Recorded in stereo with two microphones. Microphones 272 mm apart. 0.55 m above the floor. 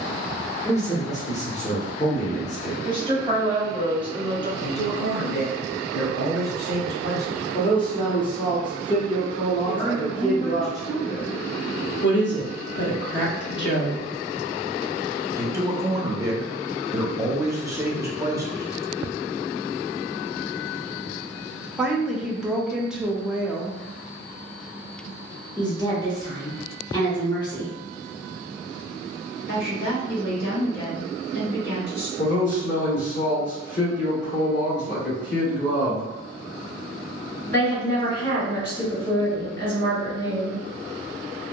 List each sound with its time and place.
0.6 s a man speaking: 25° left (ahead or behind), 0.8 m
2.8 s a woman speaking: 15° right (ahead or behind), 1.1 m
4.6 s a man speaking: 55° left (ahead or behind), 1.7 m
7.5 s a man speaking: 15° left (ahead or behind), 0.7 m
9.6 s a woman speaking: centre (ahead or behind), 1.2 m
12.0 s a woman speaking: 40° left (ahead or behind), 0.8 m
15.4 s a man speaking: 10° right (ahead or behind), 0.7 m
21.8 s a woman speaking: 5° right (ahead or behind), 0.6 m
25.6 s a woman speaking: 15° left (ahead or behind), 1.2 m
29.5 s a woman speaking: 35° left (ahead or behind), 1.7 m
32.2 s a man speaking: 40° left (ahead or behind), 1.5 m
37.5 s a woman speaking: 10° left (ahead or behind), 1.7 m